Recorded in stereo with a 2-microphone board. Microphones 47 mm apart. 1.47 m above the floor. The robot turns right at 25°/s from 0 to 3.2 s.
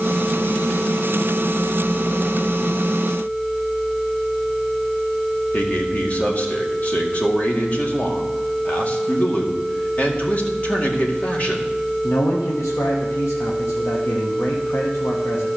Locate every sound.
5.5 s a man speaking: 30° left (ahead or behind), 2 m
12.0 s a man speaking: 80° left, 1.3 m